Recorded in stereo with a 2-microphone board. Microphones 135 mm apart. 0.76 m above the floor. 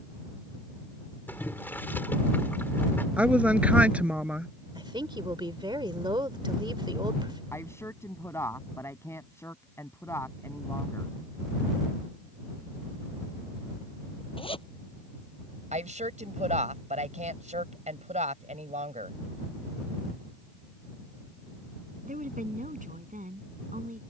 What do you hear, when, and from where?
1.3 s boiling: 15° left (ahead or behind)
3.2 s a woman speaking: 10° right (ahead or behind)
4.8 s a woman speaking: 35° right (ahead or behind)
7.5 s a woman speaking: 20° left (ahead or behind)
14.4 s a zipper: 40° left (ahead or behind)
15.7 s a woman speaking: 60° right (ahead or behind)
22.0 s a woman speaking: 75° right (ahead or behind)